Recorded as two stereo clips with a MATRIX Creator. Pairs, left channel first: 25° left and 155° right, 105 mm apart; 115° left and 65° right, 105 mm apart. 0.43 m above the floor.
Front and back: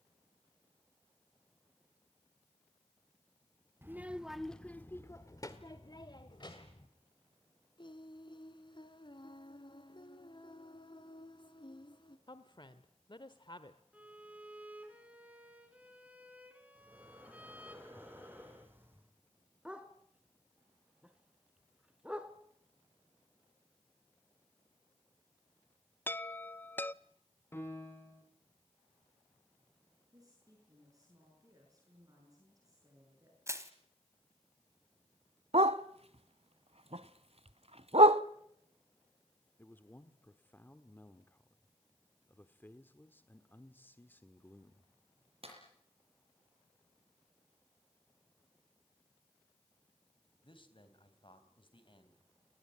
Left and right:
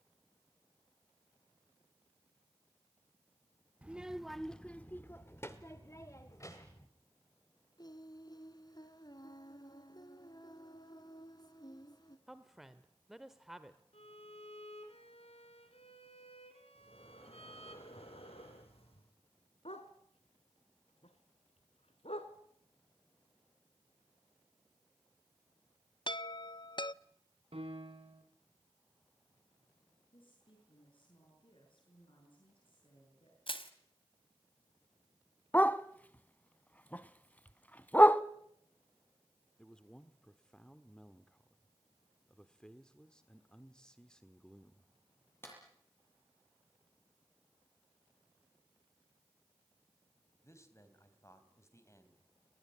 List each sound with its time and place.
3.8 s a child speaking: 125° right, 0.9 m; by 6.9 s 60° left, 2 m
7.8 s singing: 65° left, 1.2 m
12.3 s a woman speaking: 20° left, 1.1 m
13.9 s a violin: 125° left, 3 m
16.8 s breathing: 130° left, 3.5 m
19.6 s a dog barking: 125° left, 1.7 m
26.1 s a chime: 90° left, 0.5 m
27.5 s a piano: 45° right, 3.5 m
30.1 s a woman speaking: 145° left, 7.5 m
33.5 s crushing: 140° left, 1.8 m
35.5 s a dog barking: 175° right, 0.8 m
39.6 s a man speaking: 45° left, 1.2 m
45.4 s a clap: straight behind, 8.5 m
50.4 s a man speaking: 55° left, 3.5 m